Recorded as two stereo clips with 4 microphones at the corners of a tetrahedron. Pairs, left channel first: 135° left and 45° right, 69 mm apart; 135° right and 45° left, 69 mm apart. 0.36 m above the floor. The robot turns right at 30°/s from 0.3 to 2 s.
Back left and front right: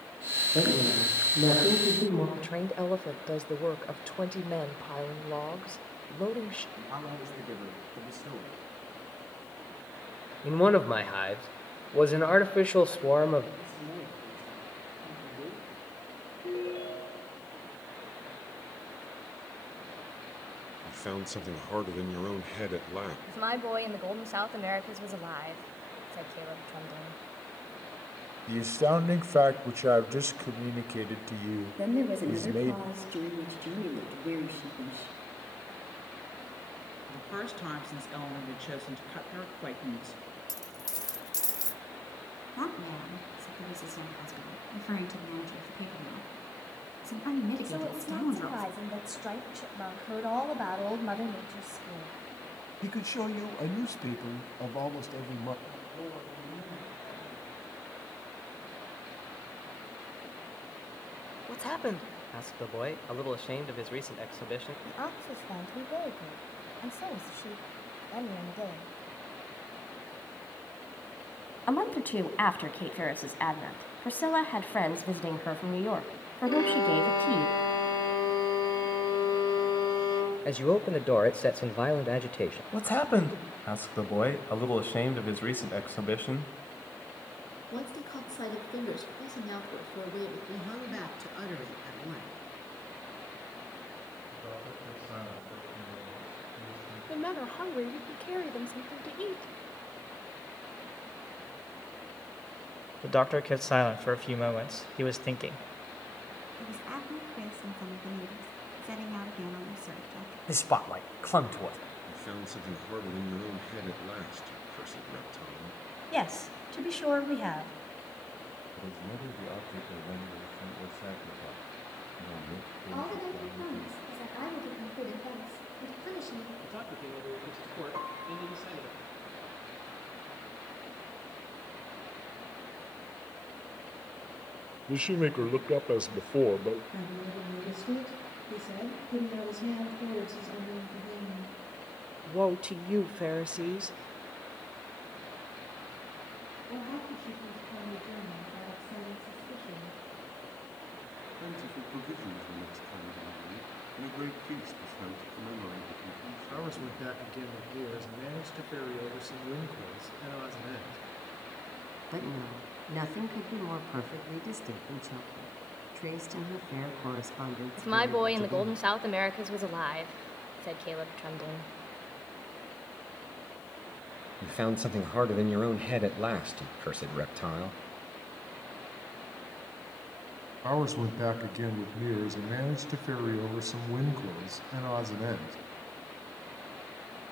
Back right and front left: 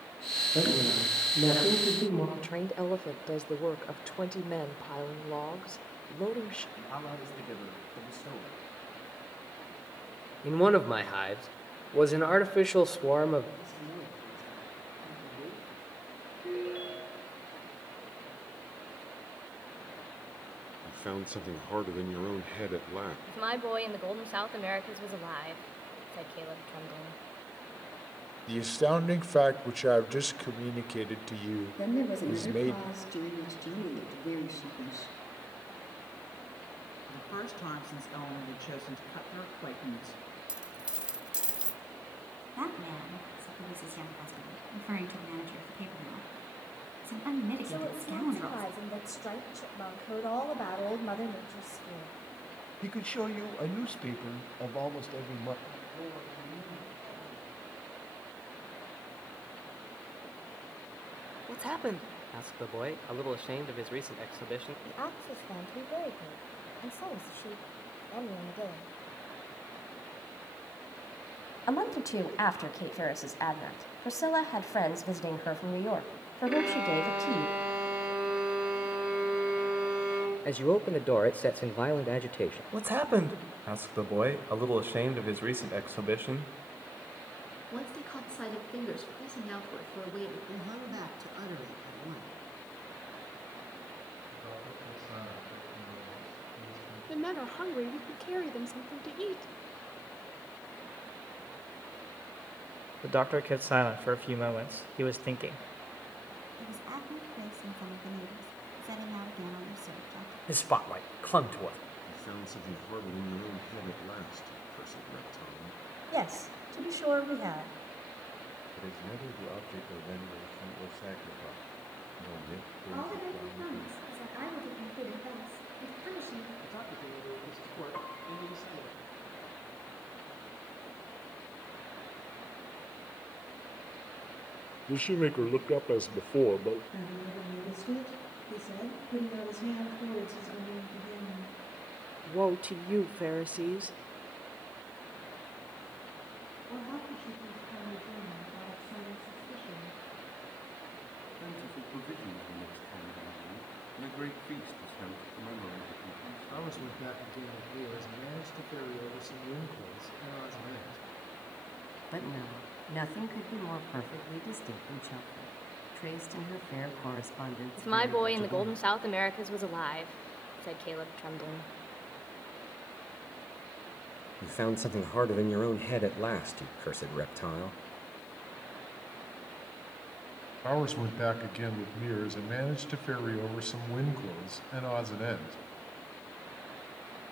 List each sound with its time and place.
0.5 s a woman speaking: 125° left, 8 m; by 2.3 s 170° left, 8 m
2.4 s a woman speaking: 175° left, 1.1 m
6.8 s a man speaking: 80° right, 3 m
10.4 s a man speaking: 150° left, 1.1 m
13.6 s a man speaking: 25° left, 4 m
16.4 s a ringtone: 120° left, 4 m
20.9 s a man speaking: 45° left, 0.8 m
23.3 s a woman speaking: 15° right, 1.2 m
28.5 s a man speaking: 45° right, 1.2 m
31.8 s a woman speaking: 100° right, 6 m
37.1 s a woman speaking: 140° right, 4.5 m
40.5 s a dropped coin: 120° left, 1.1 m
42.6 s a woman speaking: 100° left, 4.5 m
47.6 s a woman speaking: 125° right, 2 m
52.8 s a man speaking: 155° left, 1.5 m
55.6 s a woman speaking: 95° left, 10 m
61.5 s a man speaking: 85° left, 1.0 m
64.8 s a woman speaking: straight behind, 1.4 m
71.7 s a woman speaking: 160° right, 2 m
76.5 s a violin: 125° left, 7.5 m
80.5 s a man speaking: 175° right, 0.9 m
82.7 s a man speaking: 90° left, 1.6 m
87.7 s a woman speaking: 150° left, 5 m
90.5 s a man speaking: 50° left, 5.5 m
94.3 s a man speaking: 25° left, 5 m
97.1 s a woman speaking: 160° left, 1.1 m
103.0 s a man speaking: 60° left, 0.9 m
106.6 s a woman speaking: 35° left, 3.5 m
110.5 s a man speaking: 170° left, 1.5 m
112.1 s a man speaking: 125° right, 3.5 m
116.1 s a woman speaking: 55° left, 2.5 m
118.8 s a man speaking: 140° left, 2.0 m
122.9 s a woman speaking: 100° left, 6 m
126.6 s a man speaking: 120° right, 4 m
127.9 s a piano: 75° right, 3 m
134.9 s a man speaking: 90° right, 0.9 m
136.9 s a woman speaking: 175° left, 7.5 m
142.3 s a woman speaking: 5° left, 0.9 m
146.7 s a woman speaking: 145° left, 5 m
151.4 s a man speaking: 75° right, 3.5 m
156.5 s a man speaking: 125° right, 4 m
162.1 s a woman speaking: 85° right, 2.5 m
167.8 s a woman speaking: 90° right, 1.0 m
174.4 s a man speaking: 105° right, 1.1 m
180.6 s a man speaking: 60° right, 2.5 m